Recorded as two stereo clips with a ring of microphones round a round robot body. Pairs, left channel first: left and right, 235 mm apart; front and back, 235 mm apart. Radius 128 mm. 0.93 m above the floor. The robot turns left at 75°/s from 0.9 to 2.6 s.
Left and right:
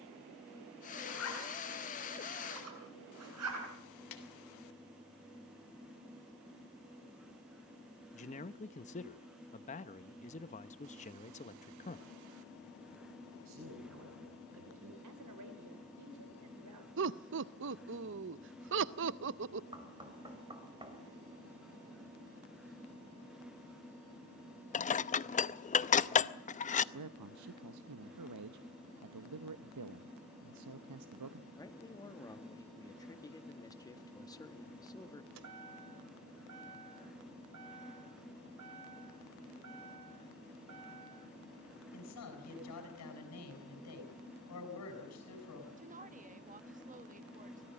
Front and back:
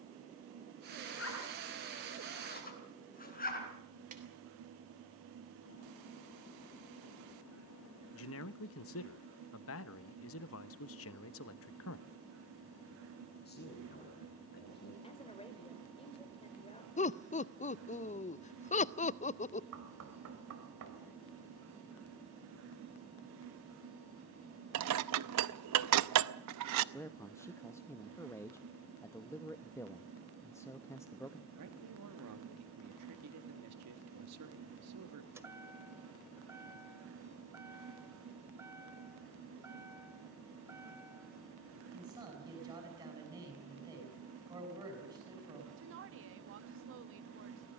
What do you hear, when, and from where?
1.1 s a zipper: 60° left, 6 m; by 3.7 s 55° right, 6 m
4.1 s a snare drum: 120° left, 3 m
8.1 s a man speaking: 30° left, 1.0 m
13.4 s a man speaking: 50° right, 9 m
15.0 s a woman speaking: 65° right, 4.5 m
17.0 s laughter: 55° right, 0.5 m
19.7 s knocking: 160° right, 4.5 m
24.7 s dishes clattering: 150° left, 0.7 m
26.9 s a man speaking: 80° right, 0.8 m
31.6 s a man speaking: 165° left, 1.9 m
35.4 s a chime: 100° right, 1.9 m
41.9 s a man speaking: 105° left, 6.5 m
45.8 s a woman speaking: 150° right, 1.3 m